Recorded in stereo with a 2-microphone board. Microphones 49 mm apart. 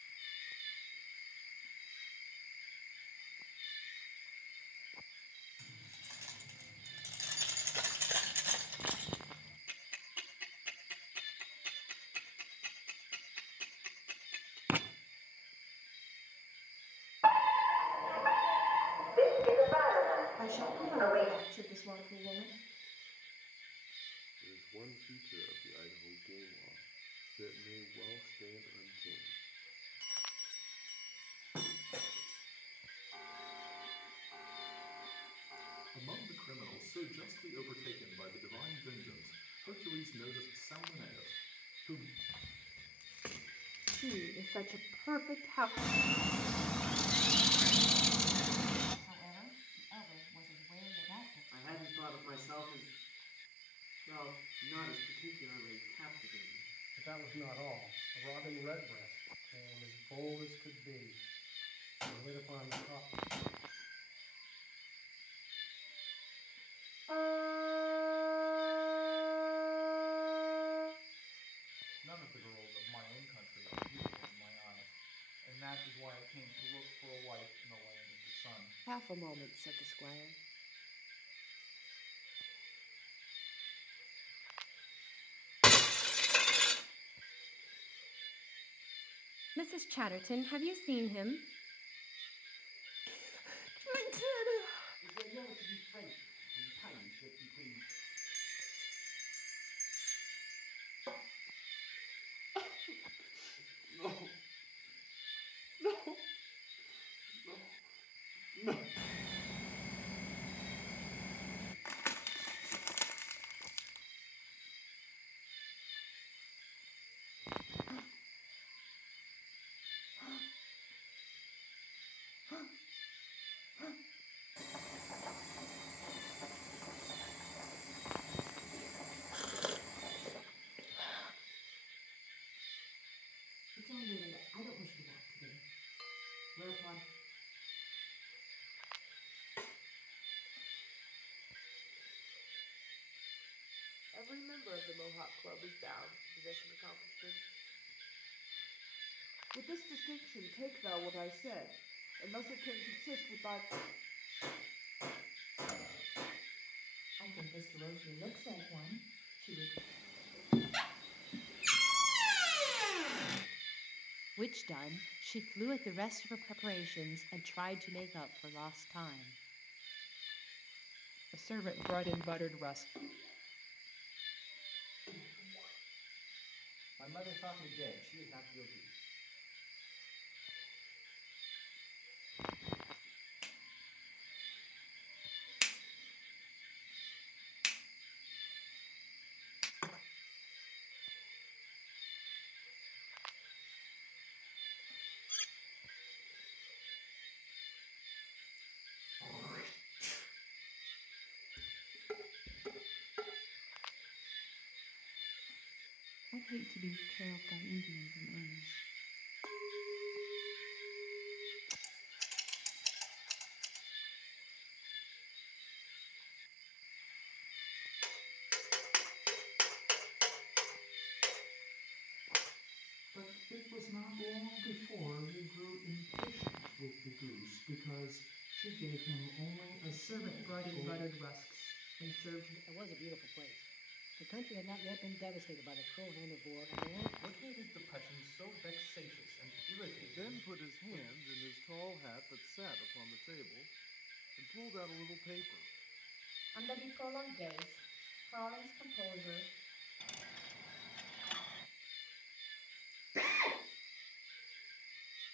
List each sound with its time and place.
5.6 s keys jangling: 80° right, 4 m; by 9.6 s 15° right (ahead or behind), 2.5 m
9.7 s ticking: 40° right (ahead or behind), 2.5 m
14.7 s writing: 40° right (ahead or behind), 0.7 m
17.2 s a fire alarm: 65° right (ahead or behind), 5.5 m
20.4 s a woman speaking: 85° right, 6.5 m
24.4 s a man speaking: 55° right (ahead or behind), 1.8 m
30.0 s a bell: 50° right (ahead or behind), 2.5 m
33.1 s a buzzer: 60° right (ahead or behind), 7 m
35.9 s a man speaking: 60° right (ahead or behind), 6 m
42.2 s tearing paper: 30° right (ahead or behind), 2.5 m
43.9 s a woman speaking: 40° right (ahead or behind), 1.6 m
45.8 s a bird: 15° left (ahead or behind), 1.2 m
49.1 s a woman speaking: 10° right (ahead or behind), 4.5 m
51.5 s a woman speaking: 70° right (ahead or behind), 6 m
57.0 s a man speaking: 40° right (ahead or behind), 4.5 m
62.0 s a gunshot: 5° left (ahead or behind), 2 m
63.7 s a squeak: 5° right (ahead or behind), 3 m
67.1 s a trumpet: 45° right (ahead or behind), 4.5 m
72.0 s a man speaking: 75° right (ahead or behind), 4 m
78.9 s a woman speaking: centre (ahead or behind), 1.2 m
85.6 s breaking glass: 10° left (ahead or behind), 1.6 m
89.6 s a woman speaking: 40° right (ahead or behind), 0.6 m
93.1 s a sneeze: 45° right (ahead or behind), 0.6 m
95.0 s a man speaking: 30° left (ahead or behind), 3 m
97.9 s a bell: 75° right (ahead or behind), 8 m
101.1 s a cupboard door: 80° right, 1.0 m
102.5 s crying: 10° right (ahead or behind), 2.5 m
108.9 s a hiss: 35° left (ahead or behind), 0.7 m
111.8 s crumpling: 55° left (ahead or behind), 0.8 m
117.9 s a gasp: 45° left (ahead or behind), 0.8 m
124.6 s boiling: 15° right (ahead or behind), 6 m
129.3 s a gasp: 15° right (ahead or behind), 1.3 m
133.8 s a woman speaking: 65° right (ahead or behind), 8 m
136.0 s a bell: centre (ahead or behind), 3 m
139.6 s a snare drum: 40° left (ahead or behind), 1.7 m
144.1 s a woman speaking: 60° right (ahead or behind), 2 m
149.6 s a woman speaking: 20° right (ahead or behind), 1.6 m
153.7 s a gunshot: 80° right, 9.5 m
155.7 s a microwave: 65° left (ahead or behind), 1.2 m
157.2 s a woman speaking: 40° left (ahead or behind), 1.9 m
159.8 s a squeak: 5° right (ahead or behind), 0.6 m
164.4 s a woman speaking: 5° left (ahead or behind), 0.8 m
171.3 s a woman speaking: centre (ahead or behind), 0.9 m
172.9 s a splash: 35° right (ahead or behind), 1.5 m
177.0 s a man speaking: 5° right (ahead or behind), 4.5 m
183.4 s a clap: 15° right (ahead or behind), 0.9 m
189.8 s chopping: 45° left (ahead or behind), 2 m
195.3 s cutlery clinking: 35° left (ahead or behind), 0.6 m
199.2 s throat clearing: 60° right (ahead or behind), 10 m
201.6 s dishes clattering: 50° right (ahead or behind), 5 m
206.3 s a woman speaking: 20° left (ahead or behind), 0.9 m
209.4 s a clink: 65° right (ahead or behind), 0.8 m
211.7 s scissors: centre (ahead or behind), 2.5 m
218.0 s tapping: 30° right (ahead or behind), 2 m
223.1 s a woman speaking: 65° right (ahead or behind), 8 m
229.9 s a woman speaking: 25° left (ahead or behind), 6 m
232.7 s a man speaking: 10° left (ahead or behind), 1.1 m
237.2 s a man speaking: 15° right (ahead or behind), 3.5 m
240.0 s a man speaking: 10° right (ahead or behind), 0.8 m
246.5 s a woman speaking: 5° right (ahead or behind), 3 m
250.0 s a dropped coin: 25° left (ahead or behind), 0.6 m
253.2 s a drill: 75° right (ahead or behind), 6 m